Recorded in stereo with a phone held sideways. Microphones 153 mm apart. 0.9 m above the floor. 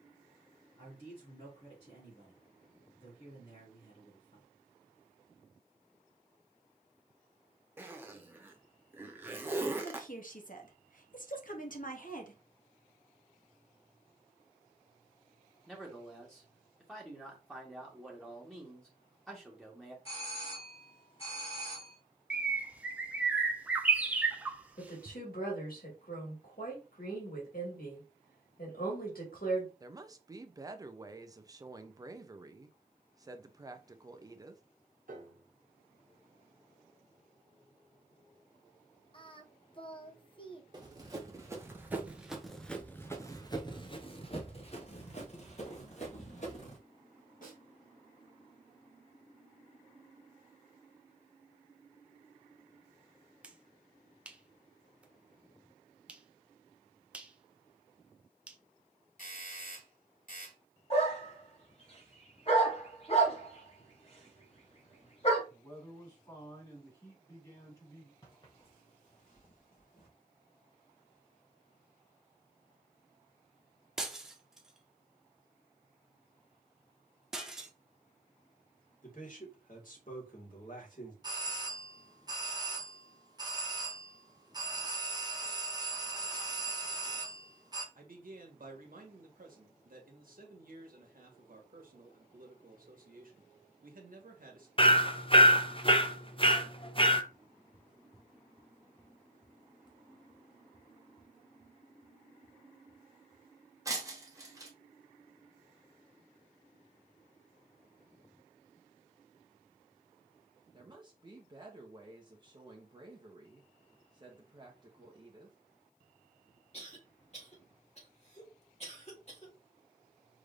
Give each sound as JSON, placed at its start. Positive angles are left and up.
{"t": 0.8, "sound": "a man speaking", "side_deg": 35, "distance_m": 3.0}
{"t": 7.8, "sound": "a zipper", "side_deg": -15, "distance_m": 0.8}
{"t": 9.8, "sound": "a woman speaking", "side_deg": 60, "distance_m": 1.0}
{"t": 15.7, "sound": "a man speaking", "side_deg": 0, "distance_m": 1.3}
{"t": 20.1, "sound": "a doorbell", "side_deg": 40, "distance_m": 1.9}
{"t": 22.3, "sound": "a bird", "side_deg": -10, "distance_m": 0.7}
{"t": 24.8, "sound": "a woman speaking", "side_deg": 75, "distance_m": 1.9}
{"t": 29.8, "sound": "a woman speaking", "side_deg": -25, "distance_m": 0.6}
{"t": 35.1, "sound": "a piano", "side_deg": -65, "distance_m": 1.2}
{"t": 39.1, "sound": "singing", "side_deg": 35, "distance_m": 0.8}
{"t": 40.7, "sound": "running footsteps", "side_deg": -25, "distance_m": 1.4}
{"t": 47.4, "sound": "a snare drum", "side_deg": 60, "distance_m": 2.5}
{"t": 53.4, "sound": "a finger snap", "side_deg": -10, "distance_m": 0.6}
{"t": 59.2, "sound": "a doorbell", "side_deg": 70, "distance_m": 2.5}
{"t": 60.9, "sound": "a dog barking", "side_deg": 40, "distance_m": 1.9}
{"t": 65.5, "sound": "a man speaking", "side_deg": 25, "distance_m": 2.0}
{"t": 68.2, "sound": "footsteps", "side_deg": 30, "distance_m": 3.0}
{"t": 74.0, "sound": "breaking glass", "side_deg": -5, "distance_m": 0.7}
{"t": 79.0, "sound": "a man speaking", "side_deg": 60, "distance_m": 2.0}
{"t": 81.2, "sound": "a doorbell", "side_deg": -25, "distance_m": 0.9}
{"t": 88.0, "sound": "a man speaking", "side_deg": -70, "distance_m": 1.4}
{"t": 94.8, "sound": "hammering", "side_deg": 35, "distance_m": 0.5}
{"t": 97.3, "sound": "footsteps", "side_deg": -20, "distance_m": 0.9}
{"t": 103.8, "sound": "breaking glass", "side_deg": -20, "distance_m": 1.1}
{"t": 110.7, "sound": "a woman speaking", "side_deg": -30, "distance_m": 0.9}
{"t": 116.7, "sound": "a cough", "side_deg": 45, "distance_m": 3.0}